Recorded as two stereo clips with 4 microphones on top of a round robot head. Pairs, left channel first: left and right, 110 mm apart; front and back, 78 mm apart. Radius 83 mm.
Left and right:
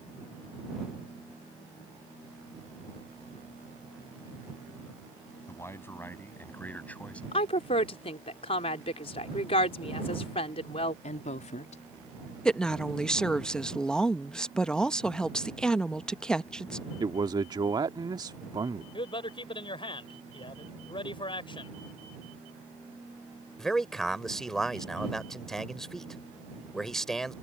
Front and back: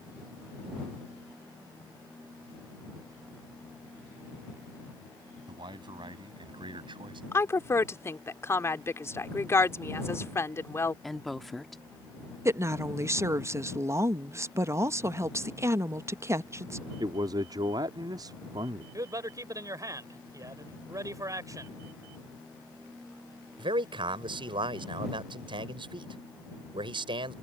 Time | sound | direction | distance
5.5 | a man speaking | 155° left | ?
7.3 | a woman speaking | 50° left | ?
11.0 | a woman speaking | 85° left | ?
12.4 | a woman speaking | 170° left | ?
17.0 | a man speaking | 140° right | ?
18.9 | a man speaking | 135° left | ?
23.6 | a man speaking | 175° left | ?